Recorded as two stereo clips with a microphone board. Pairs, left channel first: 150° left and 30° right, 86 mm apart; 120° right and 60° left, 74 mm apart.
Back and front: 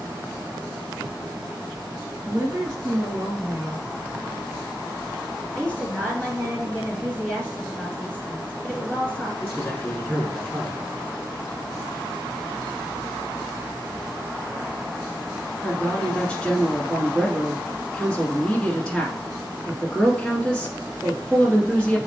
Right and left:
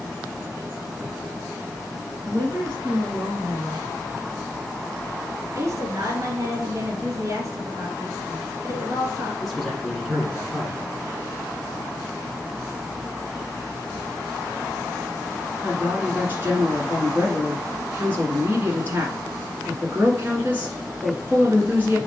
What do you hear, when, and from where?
2.2 s a woman speaking: 25° left, 1.9 m
5.5 s a woman speaking: 85° left, 2 m
9.4 s a man speaking: 160° left, 1.6 m
15.6 s a woman speaking: 85° left, 1.7 m